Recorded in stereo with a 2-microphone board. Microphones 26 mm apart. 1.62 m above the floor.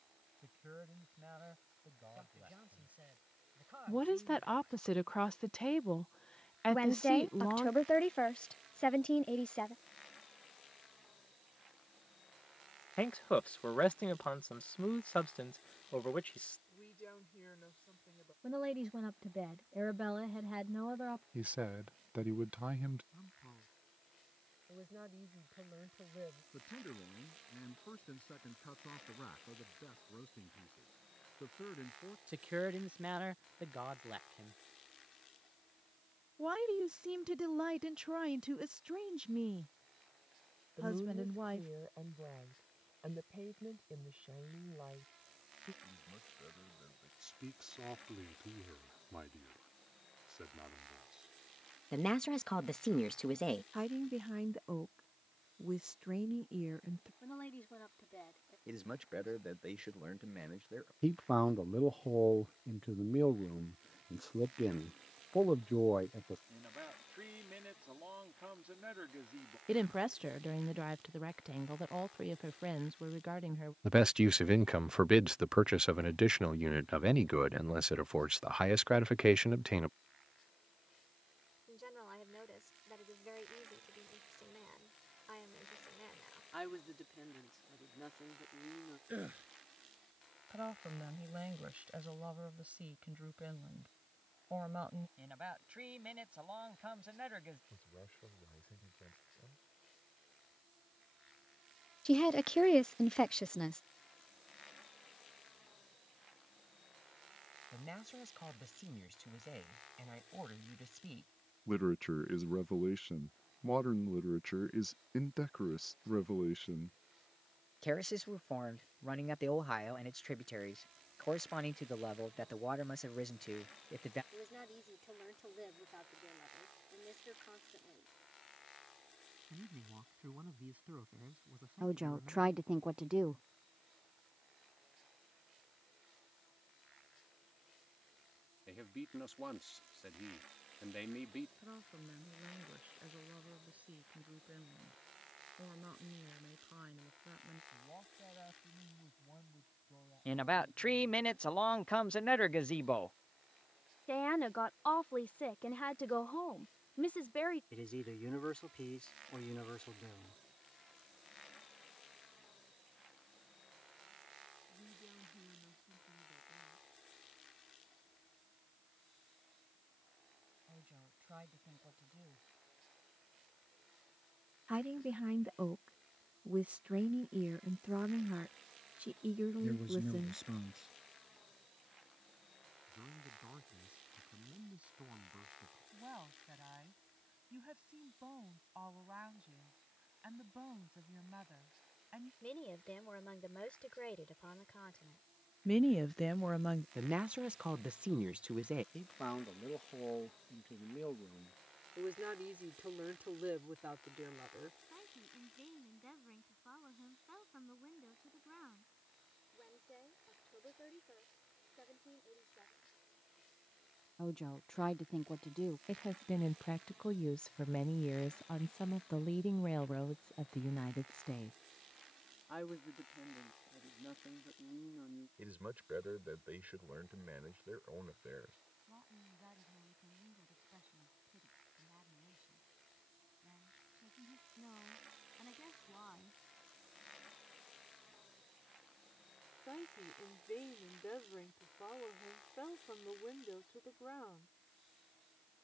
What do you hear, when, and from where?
0.4 s a man speaking: 65° right (ahead or behind)
2.1 s a man speaking: 75° right (ahead or behind)
3.9 s a woman speaking: 25° left (ahead or behind)
6.7 s a woman speaking: 40° left (ahead or behind)
13.0 s a man speaking: 55° left (ahead or behind)
16.7 s a woman speaking: 55° left (ahead or behind)
18.4 s a woman speaking: 30° right (ahead or behind)
21.3 s a man speaking: 65° right (ahead or behind)
23.1 s a man speaking: 25° left (ahead or behind)
24.7 s a woman speaking: 55° right (ahead or behind)
26.5 s a man speaking: 60° left (ahead or behind)
32.3 s a man speaking: 55° right (ahead or behind)
36.4 s a woman speaking: 35° right (ahead or behind)
40.8 s a woman speaking: 45° right (ahead or behind)
45.8 s a man speaking: 25° left (ahead or behind)
47.2 s a man speaking: 25° right (ahead or behind)
51.9 s a woman speaking: 25° left (ahead or behind)
53.7 s a woman speaking: 30° right (ahead or behind)
57.2 s a woman speaking: 75° left (ahead or behind)
58.7 s a man speaking: 30° right (ahead or behind)
61.0 s a man speaking: 5° right (ahead or behind)
66.5 s a man speaking: 65° right (ahead or behind)
69.7 s a woman speaking: 30° right (ahead or behind)
73.8 s a man speaking: 25° right (ahead or behind)
81.7 s a woman speaking: 5° right (ahead or behind)
86.5 s a woman speaking: 5° left (ahead or behind)
89.1 s a gasp: 75° right (ahead or behind)
90.5 s a woman speaking: 60° right (ahead or behind)
95.2 s a man speaking: 50° right (ahead or behind)
97.7 s a man speaking: 65° left (ahead or behind)
102.0 s a woman speaking: 30° left (ahead or behind)
107.7 s a woman speaking: centre (ahead or behind)
111.7 s a man speaking: 5° left (ahead or behind)
117.8 s a man speaking: 15° left (ahead or behind)
124.3 s a woman speaking: 5° right (ahead or behind)
129.5 s a man speaking: 75° right (ahead or behind)
131.8 s a woman speaking: 35° right (ahead or behind)
138.7 s a man speaking: 5° right (ahead or behind)
141.6 s a woman speaking: 70° right (ahead or behind)
147.7 s a man speaking: 50° left (ahead or behind)
150.2 s a man speaking: 40° left (ahead or behind)
154.1 s a woman speaking: 60° left (ahead or behind)
157.7 s a man speaking: 35° left (ahead or behind)
164.7 s a woman speaking: 20° right (ahead or behind)
170.7 s a woman speaking: 65° right (ahead or behind)
174.7 s a woman speaking: 65° right (ahead or behind)
179.6 s a man speaking: 20° right (ahead or behind)
182.9 s a man speaking: 55° right (ahead or behind)
185.9 s a woman speaking: 50° right (ahead or behind)
192.4 s a woman speaking: 45° left (ahead or behind)
195.7 s a woman speaking: 10° left (ahead or behind)
196.9 s a woman speaking: 50° right (ahead or behind)
198.9 s a man speaking: 25° left (ahead or behind)
202.0 s a woman speaking: 85° right
204.9 s a woman speaking: centre (ahead or behind)
209.5 s a woman speaking: 25° left (ahead or behind)
214.2 s a woman speaking: 25° left (ahead or behind)
215.9 s a woman speaking: 35° left (ahead or behind)
222.5 s a woman speaking: 5° right (ahead or behind)
225.4 s a man speaking: 80° right
228.9 s a woman speaking: 75° right (ahead or behind)
234.6 s a woman speaking: 5° left (ahead or behind)
239.7 s a woman speaking: 65° left (ahead or behind)